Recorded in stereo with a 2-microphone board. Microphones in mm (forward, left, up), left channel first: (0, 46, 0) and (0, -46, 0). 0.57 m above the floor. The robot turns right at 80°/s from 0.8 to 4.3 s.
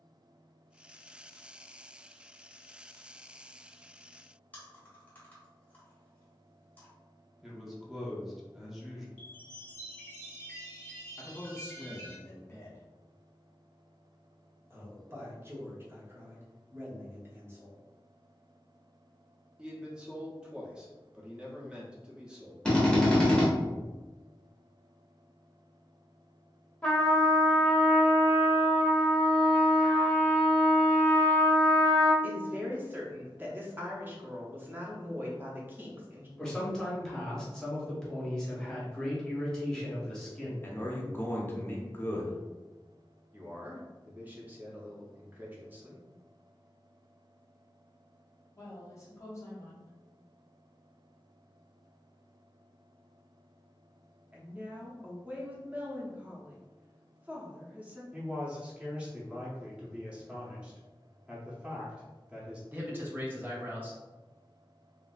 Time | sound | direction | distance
4.5 | chewing | 20° left (ahead or behind) | 1.3 m
7.4 | a man speaking | 5° right (ahead or behind) | 0.8 m
9.2 | a chime | 20° left (ahead or behind) | 0.9 m
11.2 | a man speaking | 30° left (ahead or behind) | 0.9 m
14.7 | a man speaking | 30° right (ahead or behind) | 0.9 m
19.6 | a man speaking | 10° right (ahead or behind) | 0.6 m
22.6 | a drill | 10° left (ahead or behind) | 1.0 m
26.8 | a trumpet | 10° left (ahead or behind) | 0.8 m
32.2 | a woman speaking | 20° right (ahead or behind) | 0.7 m
36.4 | a man speaking | 10° left (ahead or behind) | 1.1 m
40.6 | a man speaking | 25° left (ahead or behind) | 0.6 m
43.3 | a man speaking | 20° right (ahead or behind) | 0.8 m
48.6 | a woman speaking | 35° left (ahead or behind) | 1.0 m
54.3 | a woman speaking | 15° right (ahead or behind) | 0.7 m
58.1 | a man speaking | 10° right (ahead or behind) | 0.8 m
62.7 | a man speaking | 20° right (ahead or behind) | 0.8 m